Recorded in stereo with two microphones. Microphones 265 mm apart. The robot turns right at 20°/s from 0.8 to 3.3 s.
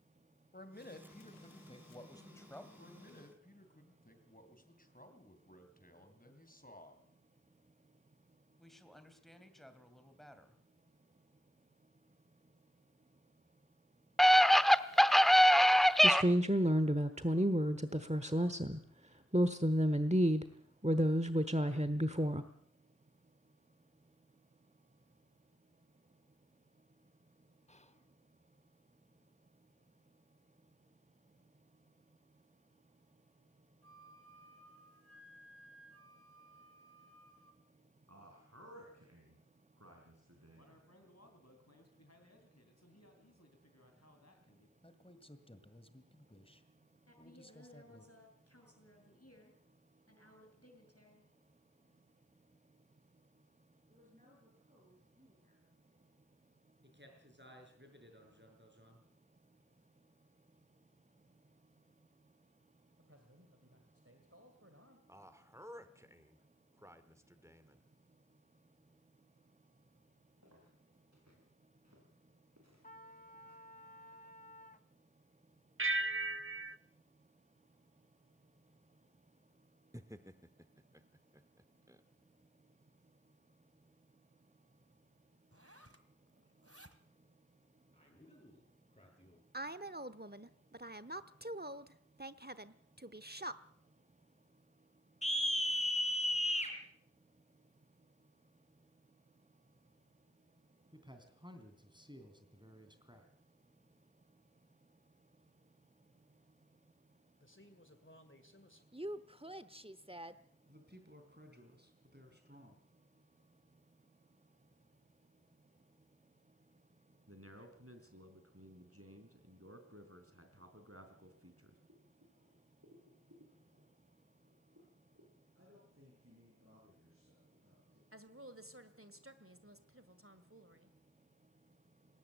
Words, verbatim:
For a minute, Peter couldn't think what was the trouble. For a minute, Peter couldn't think what was the trouble with Redtail, and then he saw. We shall understand each other a little better. The stranger learned about twenty words at the first lesson. Most of them, indeed, were those which I had before. Quite so gentle as we could wish. At we'll discuss that there was later. A counselor of the ear, an Aulic dignitary. There was no repose either. He kept his eyes riveted on Jean Valjean. The President of the United States calls for an army. A hurricane, cried Mister Damon. I am an old woman, but I am not too old, thank heaven, to be shot. We passed hundreds of seals at the various cracks. The scene was upon the Simis. You could, she said. The people are credulous, but they are strong. The narrow peninsula between the James and York rivers had topographical features. I don't think you need bother yourself. As a rule, this sort of thing struck me as the most pitiful tomfoolery.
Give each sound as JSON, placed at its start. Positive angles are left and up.
{"t": 0.5, "sound": "a man speaking", "azimuth_deg": 135, "distance_m": 2.5}
{"t": 2.8, "sound": "a man speaking", "side_deg": 45, "distance_m": 3.0}
{"t": 8.6, "sound": "a woman speaking", "side_deg": 0, "distance_m": 3.0}
{"t": 14.2, "sound": "a scream", "side_deg": 0, "distance_m": 0.8}
{"t": 16.0, "sound": "a woman speaking", "side_deg": -25, "distance_m": 1.1}
{"t": 27.7, "sound": "whispering", "side_deg": 25, "distance_m": 1.0}
{"t": 33.8, "sound": "a flute", "side_deg": -60, "distance_m": 2.5}
{"t": 38.1, "sound": "a man speaking", "side_deg": -70, "distance_m": 4.5}
{"t": 40.5, "sound": "a man speaking", "side_deg": 75, "distance_m": 3.0}
{"t": 44.8, "sound": "a man speaking", "side_deg": 20, "distance_m": 1.9}
{"t": 47.1, "sound": "a woman speaking", "side_deg": 60, "distance_m": 7.0}
{"t": 53.9, "sound": "a woman speaking", "side_deg": -30, "distance_m": 8.5}
{"t": 56.8, "sound": "a man speaking", "side_deg": -45, "distance_m": 6.0}
{"t": 63.0, "sound": "a man speaking", "side_deg": -60, "distance_m": 2.5}
{"t": 65.1, "sound": "a man speaking", "side_deg": -10, "distance_m": 1.6}
{"t": 70.4, "sound": "footsteps", "side_deg": -90, "distance_m": 9.5}
{"t": 72.8, "sound": "a trumpet", "side_deg": 30, "distance_m": 0.9}
{"t": 75.8, "sound": "a bell", "side_deg": -50, "distance_m": 0.5}
{"t": 79.9, "sound": "laughter", "side_deg": -10, "distance_m": 0.9}
{"t": 85.5, "sound": "a zipper", "side_deg": -60, "distance_m": 1.5}
{"t": 87.9, "sound": "a man speaking", "side_deg": 25, "distance_m": 8.5}
{"t": 89.5, "sound": "a woman speaking", "side_deg": -35, "distance_m": 0.9}
{"t": 95.2, "sound": "a scream", "side_deg": 25, "distance_m": 4.5}
{"t": 100.9, "sound": "a man speaking", "side_deg": -15, "distance_m": 3.5}
{"t": 107.4, "sound": "a man speaking", "side_deg": 50, "distance_m": 2.0}
{"t": 108.9, "sound": "a woman speaking", "side_deg": -20, "distance_m": 1.0}
{"t": 110.7, "sound": "a man speaking", "side_deg": -40, "distance_m": 4.5}
{"t": 117.3, "sound": "a man speaking", "side_deg": -60, "distance_m": 3.5}
{"t": 121.9, "sound": "boiling", "side_deg": -85, "distance_m": 9.5}
{"t": 125.5, "sound": "a man speaking", "side_deg": -55, "distance_m": 7.5}
{"t": 128.1, "sound": "a woman speaking", "side_deg": -55, "distance_m": 1.9}